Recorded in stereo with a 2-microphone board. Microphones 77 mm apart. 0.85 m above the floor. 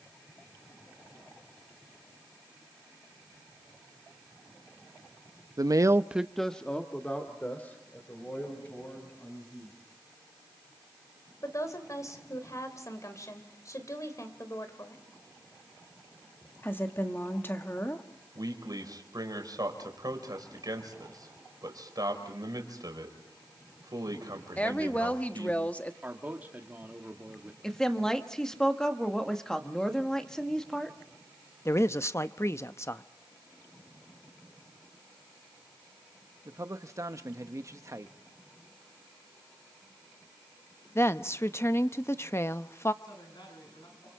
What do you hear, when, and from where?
5.6 s a man speaking: 50° right (ahead or behind), 0.8 m; by 9.8 s 25° left (ahead or behind), 6 m
11.4 s a woman speaking: 45° left (ahead or behind), 3 m
16.6 s a woman speaking: 30° left (ahead or behind), 1.7 m
18.4 s a man speaking: 55° right (ahead or behind), 4.5 m
24.6 s a woman speaking: 20° left (ahead or behind), 1.1 m
26.0 s a man speaking: 20° right (ahead or behind), 2 m
27.6 s a woman speaking: 5° left (ahead or behind), 1.6 m
31.6 s a man speaking: 40° left (ahead or behind), 0.7 m
36.5 s a man speaking: 40° right (ahead or behind), 1.1 m
41.0 s a woman speaking: 35° left (ahead or behind), 0.6 m
43.0 s a man speaking: 80° left, 9.5 m